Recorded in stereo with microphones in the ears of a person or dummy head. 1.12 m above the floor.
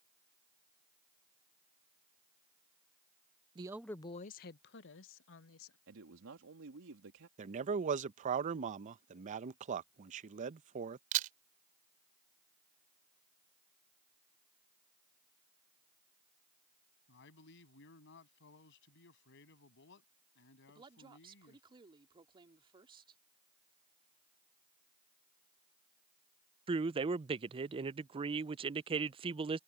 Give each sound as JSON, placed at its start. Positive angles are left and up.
{"t": 3.5, "sound": "a woman speaking", "side_deg": -25}
{"t": 5.9, "sound": "a man speaking", "side_deg": -75}
{"t": 7.4, "sound": "a man speaking", "side_deg": -45}
{"t": 11.1, "sound": "a camera shutter", "side_deg": -45}
{"t": 17.1, "sound": "a man speaking", "side_deg": 70}
{"t": 20.7, "sound": "a woman speaking", "side_deg": -30}
{"t": 26.7, "sound": "a man speaking", "side_deg": -30}